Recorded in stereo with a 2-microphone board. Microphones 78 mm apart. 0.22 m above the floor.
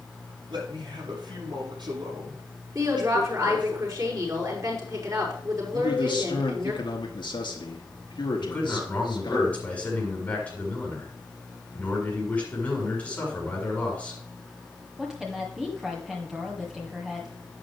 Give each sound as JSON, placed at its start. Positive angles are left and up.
{"t": 0.5, "sound": "a man speaking", "side_deg": -75, "distance_m": 6.0}
{"t": 2.8, "sound": "a woman speaking", "side_deg": -45, "distance_m": 5.5}
{"t": 5.7, "sound": "a man speaking", "side_deg": 70, "distance_m": 3.0}
{"t": 8.4, "sound": "a man speaking", "side_deg": 15, "distance_m": 7.0}
{"t": 15.0, "sound": "a woman speaking", "side_deg": -5, "distance_m": 1.6}